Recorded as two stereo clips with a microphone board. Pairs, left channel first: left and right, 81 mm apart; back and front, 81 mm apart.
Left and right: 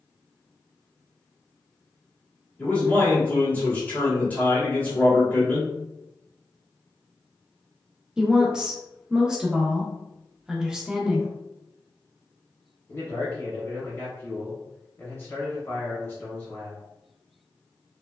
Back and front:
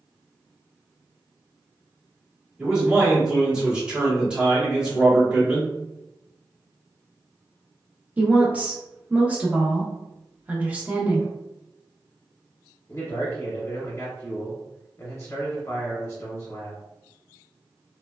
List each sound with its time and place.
2.6 s a man speaking: 65° left, 1.2 m
8.2 s a woman speaking: 25° right, 0.7 m
12.9 s a man speaking: 140° left, 1.8 m